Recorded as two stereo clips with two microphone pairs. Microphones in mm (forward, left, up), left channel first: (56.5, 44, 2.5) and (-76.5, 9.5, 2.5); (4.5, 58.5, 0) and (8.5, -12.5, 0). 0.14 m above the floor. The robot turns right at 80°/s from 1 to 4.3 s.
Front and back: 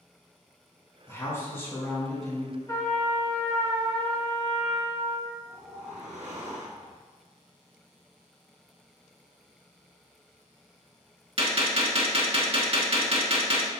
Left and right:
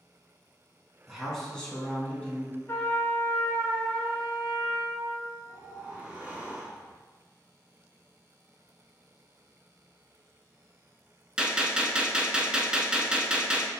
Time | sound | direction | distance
1.1 | a man speaking | 5° left | 1.0 m
2.7 | a trumpet | 65° left | 0.9 m
5.5 | a whoosh | 155° right | 1.0 m
11.4 | a gunshot | 160° right | 0.6 m